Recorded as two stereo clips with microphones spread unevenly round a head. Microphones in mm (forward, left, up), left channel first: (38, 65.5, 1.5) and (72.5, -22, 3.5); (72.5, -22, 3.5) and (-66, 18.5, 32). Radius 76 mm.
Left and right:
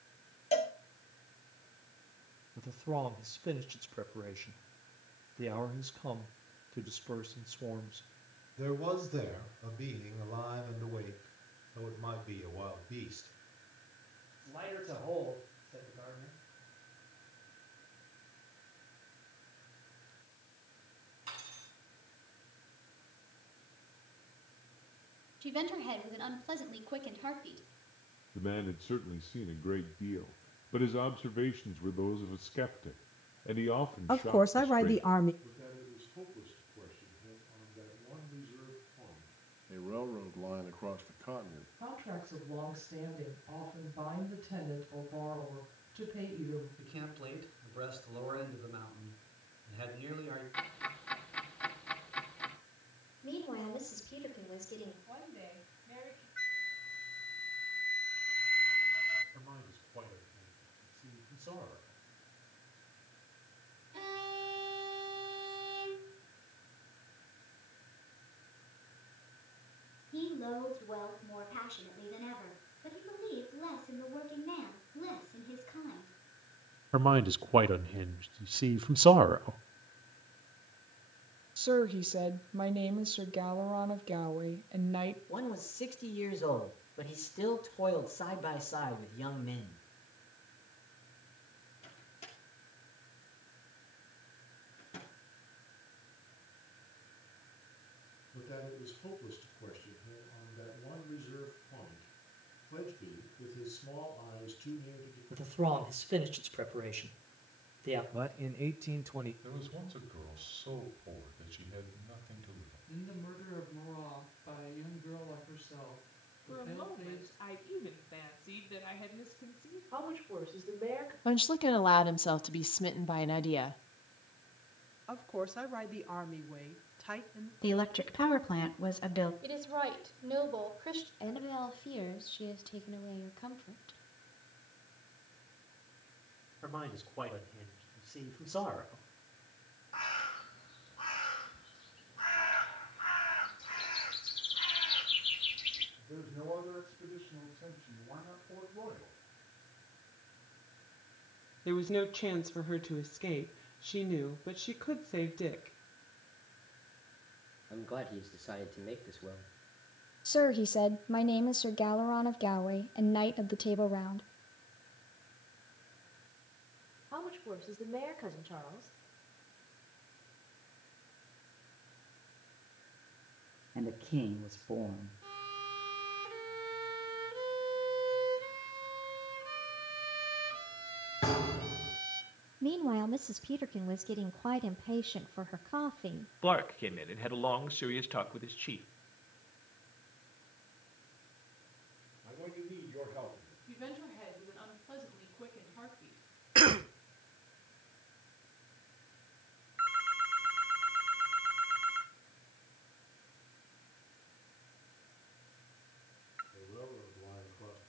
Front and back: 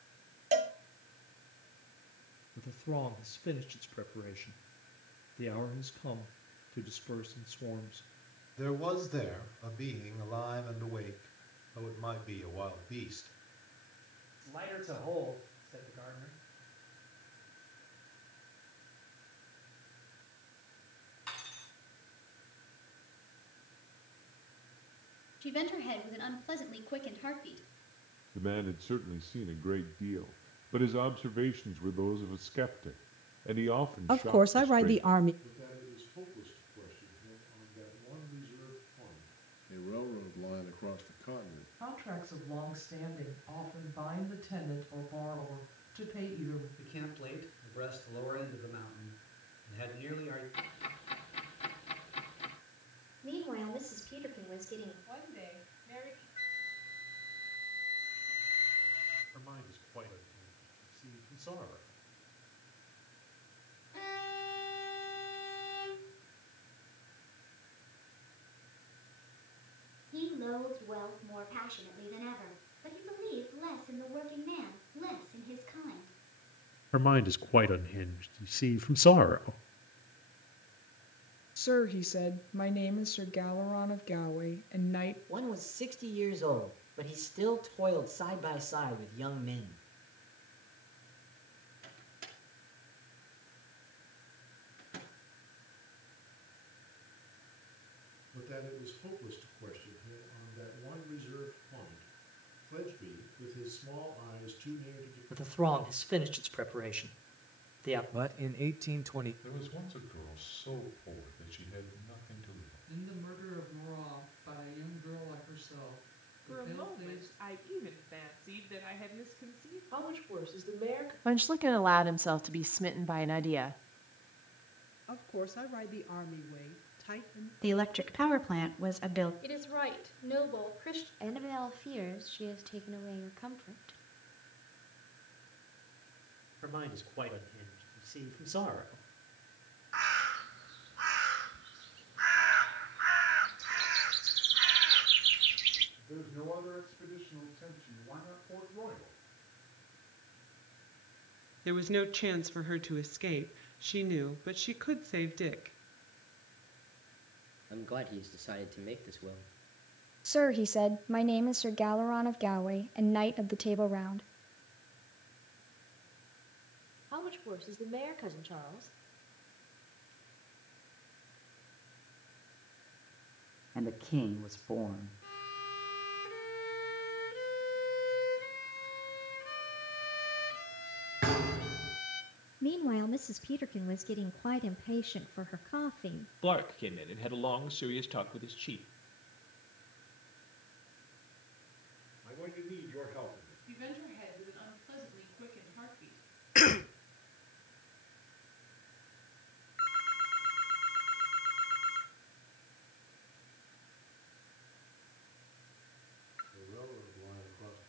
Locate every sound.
0.5 s a cowbell: 125° left, 1.5 m
2.6 s a man speaking: 20° right, 0.9 m
8.6 s a man speaking: 105° right, 4 m
14.4 s a man speaking: 130° right, 4 m
21.3 s cutlery clinking: 100° right, 8.5 m
25.4 s a woman speaking: 60° right, 4 m
28.4 s a man speaking: 115° left, 0.7 m
34.1 s a woman speaking: 165° left, 0.6 m
35.4 s a man speaking: 140° right, 4.5 m
39.7 s a man speaking: 5° right, 1.4 m
41.8 s a woman speaking: 120° right, 8 m
46.8 s a man speaking: 60° right, 6.5 m
50.5 s ticking: 40° left, 1.8 m
53.2 s a woman speaking: 100° left, 4 m
55.1 s a woman speaking: 115° right, 7.5 m
56.4 s a flute: 35° left, 1.2 m
59.3 s a man speaking: 110° right, 3 m
63.9 s a violin: 90° right, 6.5 m
70.1 s a woman speaking: 135° left, 7.5 m
76.9 s a man speaking: 40° right, 0.6 m
81.6 s a woman speaking: 40° right, 1.0 m
85.3 s a man speaking: 120° left, 2.5 m
91.8 s a microwave: 145° left, 2.5 m
98.3 s a man speaking: 130° left, 7 m
105.3 s a man speaking: 115° right, 1.6 m
108.1 s a man speaking: 135° right, 0.6 m
109.4 s a man speaking: 70° right, 5 m
112.9 s a woman speaking: 155° left, 8 m
116.5 s a woman speaking: 90° left, 2 m
119.9 s a woman speaking: 140° right, 4 m
121.2 s a woman speaking: 85° left, 0.6 m
125.1 s a woman speaking: 10° left, 1.6 m
127.6 s a woman speaking: 75° left, 1.3 m
129.4 s a woman speaking: 40° right, 3 m
131.2 s a woman speaking: 80° left, 1.7 m
136.6 s a man speaking: 165° right, 2.5 m
139.9 s a bird: 160° left, 0.6 m
146.0 s a man speaking: 105° right, 8.5 m
151.7 s a woman speaking: 175° left, 1.2 m
157.7 s a man speaking: 160° right, 1.2 m
160.2 s a woman speaking: 85° left, 0.8 m
167.1 s a woman speaking: 140° right, 1.8 m
173.8 s a man speaking: 105° right, 1.1 m
175.2 s a violin: 40° right, 1.8 m
181.2 s a thud: 135° left, 10 m
182.6 s a woman speaking: 40° right, 0.5 m
186.4 s a man speaking: 40° left, 1.2 m
192.2 s a man speaking: 115° right, 7.5 m
193.7 s a woman speaking: 170° right, 9 m
196.6 s a cough: 45° right, 0.7 m
199.8 s a phone ringing: 5° right, 1.2 m
206.5 s a man speaking: 135° left, 5.5 m